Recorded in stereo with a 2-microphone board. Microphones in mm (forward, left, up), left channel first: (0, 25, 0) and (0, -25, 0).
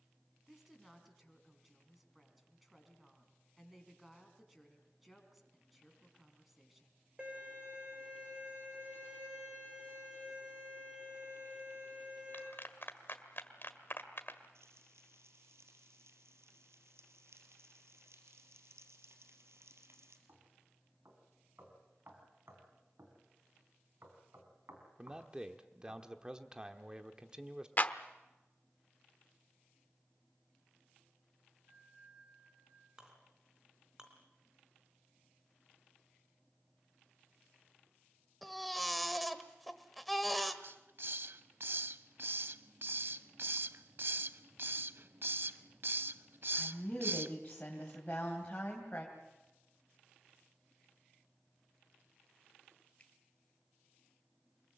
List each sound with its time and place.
0.5 s a woman speaking: 5° right (ahead or behind), 4 m
7.2 s a violin: 25° right (ahead or behind), 6.5 m
12.3 s a clap: 50° left (ahead or behind), 1.7 m
14.6 s frying: 75° right (ahead or behind), 3 m
20.3 s knocking: 60° right (ahead or behind), 4 m
25.0 s a man speaking: 20° right (ahead or behind), 1.2 m
27.8 s a clap: 35° left (ahead or behind), 0.9 m
31.7 s a bell: 35° right (ahead or behind), 5 m
33.0 s a clink: 15° right (ahead or behind), 3 m
38.4 s a baby crying: 5° left (ahead or behind), 1.3 m
40.6 s a hiss: 60° right (ahead or behind), 0.6 m
46.5 s a woman speaking: 25° left (ahead or behind), 3 m
53.0 s a finger snap: 25° left (ahead or behind), 2 m